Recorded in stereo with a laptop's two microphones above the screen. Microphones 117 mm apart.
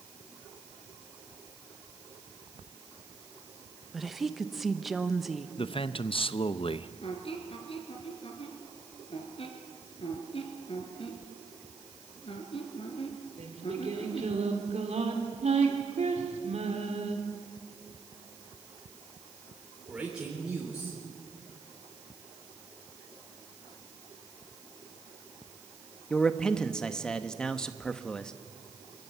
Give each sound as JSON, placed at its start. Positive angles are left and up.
{"t": 3.9, "sound": "a woman speaking", "side_deg": 0, "distance_m": 0.8}
{"t": 5.6, "sound": "a man speaking", "side_deg": 45, "distance_m": 0.6}
{"t": 7.0, "sound": "a squeak", "side_deg": 50, "distance_m": 3.0}
{"t": 13.4, "sound": "singing", "side_deg": -60, "distance_m": 2.5}
{"t": 19.9, "sound": "a man speaking", "side_deg": -5, "distance_m": 3.5}
{"t": 26.1, "sound": "a man speaking", "side_deg": 5, "distance_m": 0.8}